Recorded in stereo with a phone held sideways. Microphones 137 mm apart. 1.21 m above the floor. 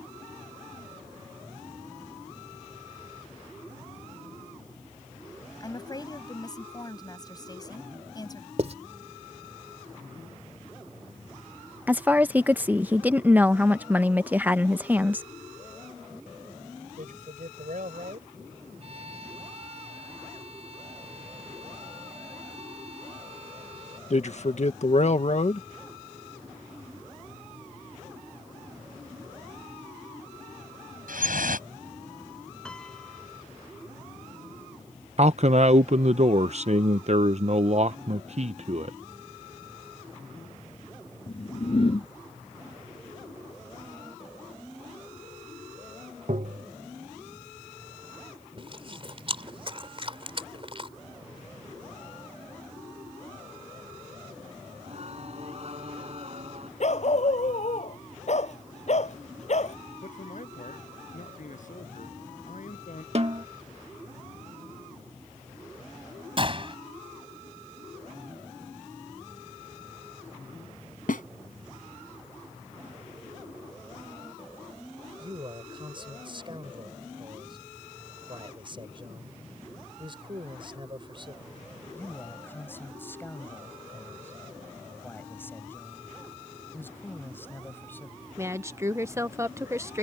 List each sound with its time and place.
5.6 s a woman speaking: 30° left (ahead or behind)
8.6 s writing: 50° right (ahead or behind)
11.9 s a woman speaking: 15° right (ahead or behind)
17.0 s a man speaking: 70° right (ahead or behind)
18.8 s a violin: 45° right (ahead or behind)
24.1 s a man speaking: 55° left (ahead or behind)
31.1 s dripping: 80° right
32.6 s a piano: 5° left (ahead or behind)
35.2 s a man speaking: 55° right (ahead or behind)
41.3 s a whoosh: 45° left (ahead or behind)
46.3 s tapping: 60° right (ahead or behind)
48.6 s chewing: 40° right (ahead or behind)
54.8 s singing: 50° right (ahead or behind)
56.8 s a dog barking: 55° left (ahead or behind)
60.0 s a man speaking: 65° left (ahead or behind)
63.1 s a snare drum: 50° right (ahead or behind)
66.4 s a gunshot: 40° right (ahead or behind)
71.1 s a snare drum: 75° left (ahead or behind)
75.2 s a man speaking: 35° right (ahead or behind)
81.9 s a man speaking: 15° left (ahead or behind)
88.4 s a woman speaking: 20° right (ahead or behind)